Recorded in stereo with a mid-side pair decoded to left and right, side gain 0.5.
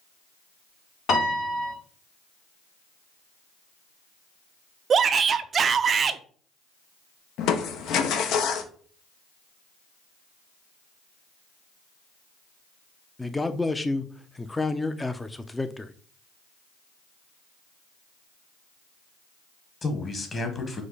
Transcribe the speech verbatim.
What are you doing? May God bless you and crown your efforts with victory. So we scampered for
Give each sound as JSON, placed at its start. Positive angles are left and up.
{"t": 1.1, "sound": "a piano", "azimuth_deg": 60, "distance_m": 1.7}
{"t": 4.9, "sound": "a shout", "azimuth_deg": -45, "distance_m": 0.5}
{"t": 7.4, "sound": "crushing", "azimuth_deg": 70, "distance_m": 0.7}
{"t": 13.2, "sound": "a man speaking", "azimuth_deg": 10, "distance_m": 0.5}
{"t": 19.8, "sound": "a man speaking", "azimuth_deg": 30, "distance_m": 1.3}